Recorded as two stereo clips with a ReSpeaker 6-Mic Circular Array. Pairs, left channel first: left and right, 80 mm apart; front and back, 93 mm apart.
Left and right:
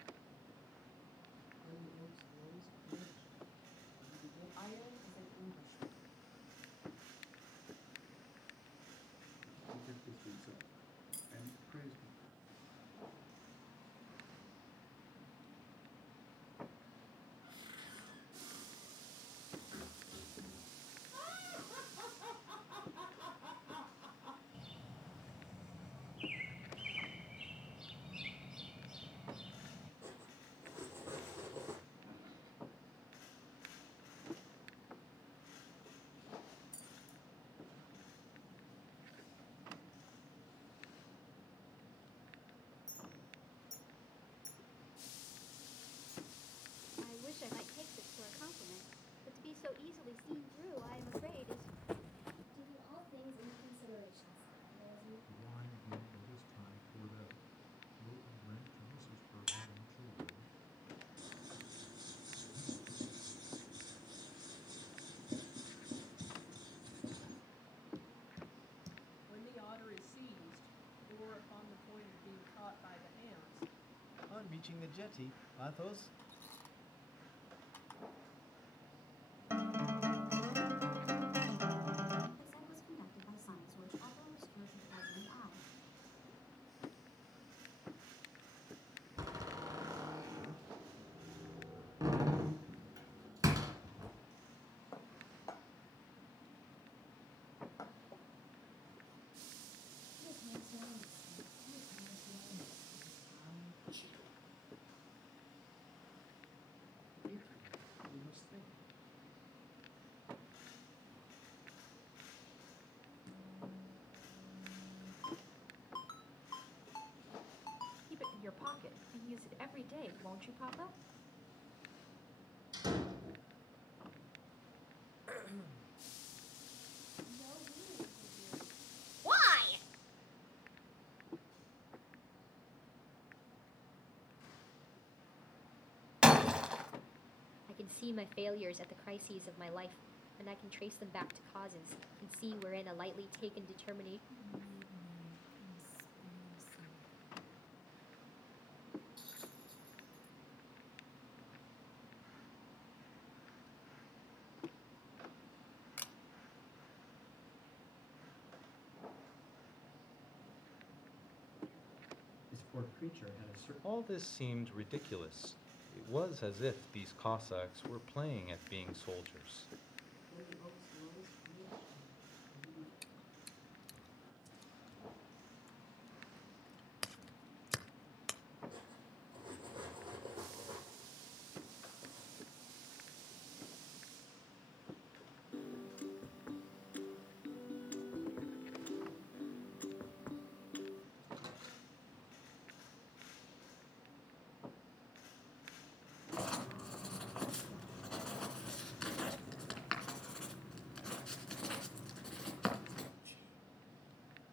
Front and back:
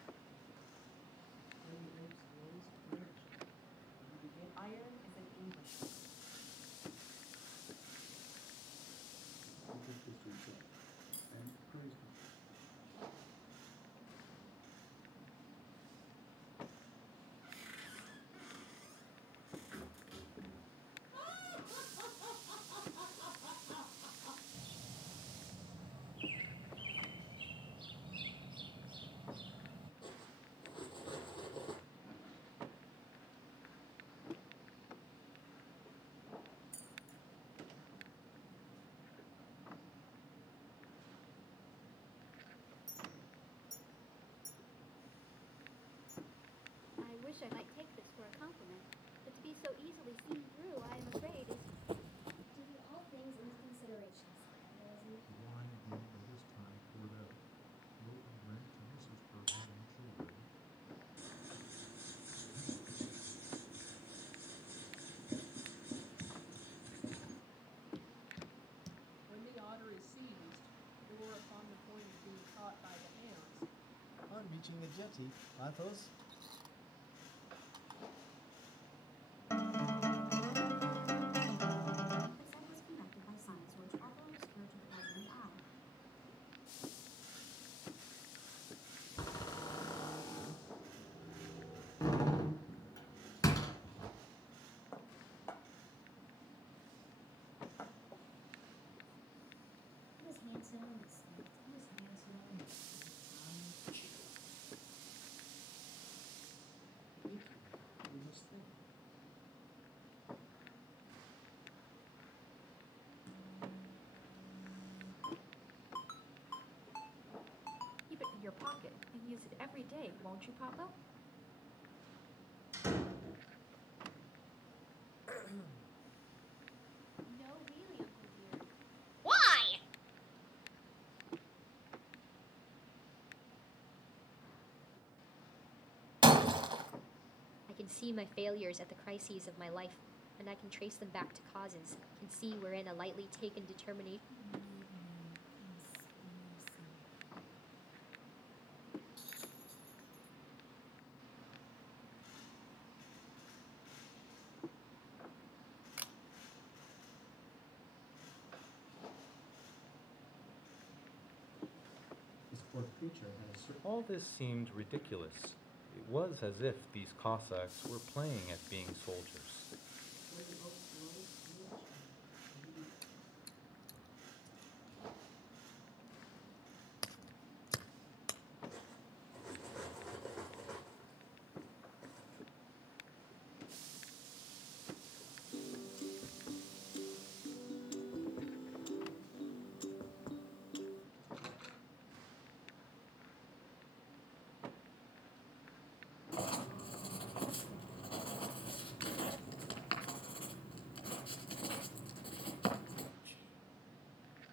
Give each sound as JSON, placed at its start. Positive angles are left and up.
{"t": 1.6, "sound": "a woman speaking", "azimuth_deg": -75, "distance_m": 5.0}
{"t": 4.6, "sound": "a woman speaking", "azimuth_deg": 65, "distance_m": 2.0}
{"t": 9.4, "sound": "a man speaking", "azimuth_deg": -5, "distance_m": 5.5}
{"t": 11.1, "sound": "keys jangling", "azimuth_deg": -5, "distance_m": 3.0}
{"t": 17.4, "sound": "a cupboard door", "azimuth_deg": -95, "distance_m": 4.5}
{"t": 21.1, "sound": "laughter", "azimuth_deg": -25, "distance_m": 6.5}
{"t": 24.5, "sound": "a bird", "azimuth_deg": -170, "distance_m": 0.5}
{"t": 30.0, "sound": "cutlery clinking", "azimuth_deg": -30, "distance_m": 6.0}
{"t": 31.9, "sound": "a drawer", "azimuth_deg": -55, "distance_m": 8.0}
{"t": 36.7, "sound": "keys jangling", "azimuth_deg": 55, "distance_m": 2.5}
{"t": 42.9, "sound": "a clink", "azimuth_deg": -50, "distance_m": 10.0}
{"t": 47.0, "sound": "a woman speaking", "azimuth_deg": 140, "distance_m": 0.9}
{"t": 50.8, "sound": "running footsteps", "azimuth_deg": 125, "distance_m": 0.7}
{"t": 52.5, "sound": "a woman speaking", "azimuth_deg": -60, "distance_m": 6.5}
{"t": 55.3, "sound": "a man speaking", "azimuth_deg": 45, "distance_m": 3.0}
{"t": 59.5, "sound": "a buzzer", "azimuth_deg": -170, "distance_m": 1.0}
{"t": 61.2, "sound": "scissors", "azimuth_deg": -110, "distance_m": 3.5}
{"t": 68.0, "sound": "tapping", "azimuth_deg": -85, "distance_m": 1.4}
{"t": 69.3, "sound": "a woman speaking", "azimuth_deg": 135, "distance_m": 1.6}
{"t": 74.3, "sound": "a man speaking", "azimuth_deg": 15, "distance_m": 1.4}
{"t": 76.2, "sound": "a squeak", "azimuth_deg": 150, "distance_m": 1.6}
{"t": 79.5, "sound": "a guitar", "azimuth_deg": -50, "distance_m": 1.3}
{"t": 82.4, "sound": "a woman speaking", "azimuth_deg": 50, "distance_m": 2.5}
{"t": 84.9, "sound": "a squeak", "azimuth_deg": -25, "distance_m": 6.0}
{"t": 89.2, "sound": "a door slam", "azimuth_deg": -50, "distance_m": 2.5}
{"t": 94.9, "sound": "dishes clattering", "azimuth_deg": 55, "distance_m": 1.0}
{"t": 100.2, "sound": "a woman speaking", "azimuth_deg": -60, "distance_m": 7.0}
{"t": 101.7, "sound": "a woman speaking", "azimuth_deg": -55, "distance_m": 3.0}
{"t": 103.9, "sound": "whispering", "azimuth_deg": -65, "distance_m": 8.0}
{"t": 107.3, "sound": "a man speaking", "azimuth_deg": -15, "distance_m": 6.0}
{"t": 113.3, "sound": "a microwave", "azimuth_deg": -65, "distance_m": 4.0}
{"t": 115.2, "sound": "a ringtone", "azimuth_deg": 55, "distance_m": 1.9}
{"t": 118.1, "sound": "a woman speaking", "azimuth_deg": -135, "distance_m": 1.4}
{"t": 122.7, "sound": "a door slam", "azimuth_deg": -115, "distance_m": 3.5}
{"t": 125.3, "sound": "throat clearing", "azimuth_deg": -40, "distance_m": 0.9}
{"t": 127.3, "sound": "a woman speaking", "azimuth_deg": -105, "distance_m": 2.0}
{"t": 129.2, "sound": "a shout", "azimuth_deg": -80, "distance_m": 1.4}
{"t": 136.2, "sound": "breaking glass", "azimuth_deg": -170, "distance_m": 1.4}
{"t": 137.7, "sound": "a woman speaking", "azimuth_deg": -120, "distance_m": 0.9}
{"t": 144.3, "sound": "whispering", "azimuth_deg": 0, "distance_m": 4.0}
{"t": 149.2, "sound": "a bell", "azimuth_deg": -95, "distance_m": 5.5}
{"t": 156.0, "sound": "a camera shutter", "azimuth_deg": 130, "distance_m": 0.7}
{"t": 162.5, "sound": "a man speaking", "azimuth_deg": 20, "distance_m": 4.0}
{"t": 163.8, "sound": "a man speaking", "azimuth_deg": 30, "distance_m": 0.9}
{"t": 170.3, "sound": "a woman speaking", "azimuth_deg": 40, "distance_m": 3.0}
{"t": 173.0, "sound": "chewing", "azimuth_deg": 0, "distance_m": 0.8}
{"t": 178.7, "sound": "cutlery clinking", "azimuth_deg": -85, "distance_m": 9.0}
{"t": 185.5, "sound": "a piano", "azimuth_deg": 20, "distance_m": 1.0}
{"t": 191.2, "sound": "a microwave", "azimuth_deg": -100, "distance_m": 3.0}
{"t": 196.3, "sound": "writing", "azimuth_deg": 5, "distance_m": 3.0}
{"t": 203.2, "sound": "whispering", "azimuth_deg": -125, "distance_m": 1.4}